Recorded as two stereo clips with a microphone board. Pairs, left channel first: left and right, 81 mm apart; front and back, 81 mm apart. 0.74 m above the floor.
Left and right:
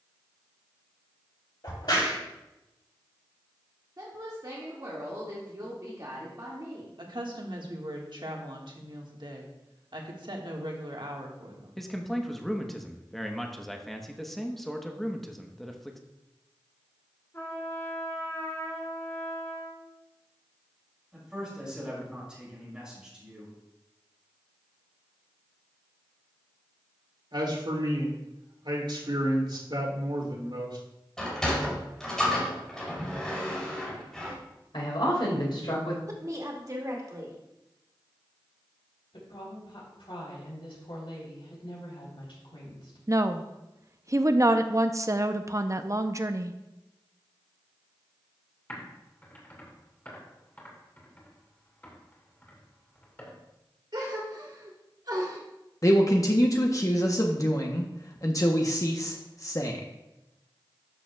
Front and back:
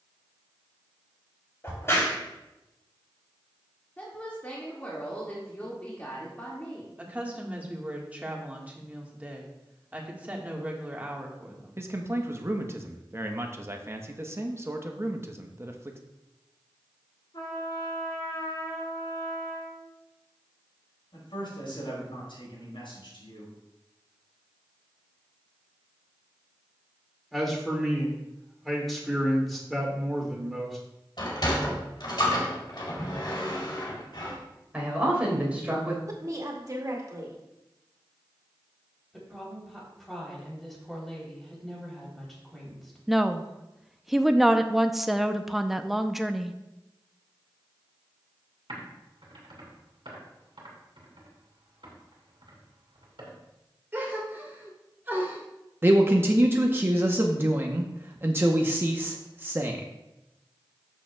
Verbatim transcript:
Simplest thing in the world if you'll be guided by me. Accustomed as we were to travel on two meals a day, I could set no regular hour for them. His complaint was rheumatism, very much as I fancy the same sort of rheumatism that afflicts At first I said I would not take any message to you. As for me, I experienced that more than most. I have often been struck with Look me up directly. But Prabhupada Pai and this poor lady had never had much acquaintance. No, he would not at once set out upon that long journey. They will continue to accuse us of doing until we cease saying.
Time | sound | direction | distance
1.6 | a crack | 60° left | 3 m
4.0 | a woman speaking | 65° right | 1.5 m
7.0 | a woman speaking | 110° right | 1.4 m
11.8 | a man speaking | 175° left | 0.8 m
17.3 | a trumpet | 25° left | 4 m
21.1 | a man speaking | 10° right | 4.5 m
27.3 | a man speaking | 90° right | 2.5 m
31.2 | a sliding door | 10° left | 2.5 m
34.7 | a man speaking | 105° left | 3.5 m
36.1 | a woman speaking | 135° right | 1.9 m
39.1 | a woman speaking | 90° left | 3 m
43.1 | a woman speaking | 95° right | 0.5 m
48.7 | typing on a keyboard | 155° left | 2.5 m
53.9 | a gasp | 115° right | 2.5 m
55.8 | a man speaking | 125° left | 0.7 m